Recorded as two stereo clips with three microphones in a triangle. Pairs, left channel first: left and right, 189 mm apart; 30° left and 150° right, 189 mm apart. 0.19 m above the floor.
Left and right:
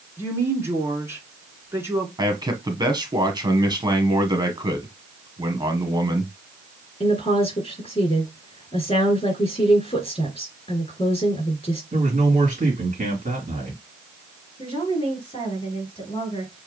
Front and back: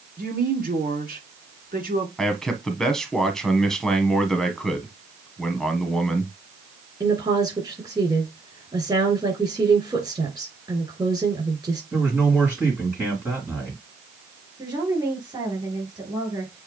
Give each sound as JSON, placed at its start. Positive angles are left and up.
{"t": 0.2, "sound": "a woman speaking", "azimuth_deg": -165, "distance_m": 2.0}
{"t": 2.2, "sound": "a man speaking", "azimuth_deg": -55, "distance_m": 1.1}
{"t": 7.0, "sound": "a woman speaking", "azimuth_deg": 145, "distance_m": 4.0}
{"t": 11.9, "sound": "a man speaking", "azimuth_deg": -70, "distance_m": 2.5}
{"t": 14.6, "sound": "a woman speaking", "azimuth_deg": 145, "distance_m": 3.5}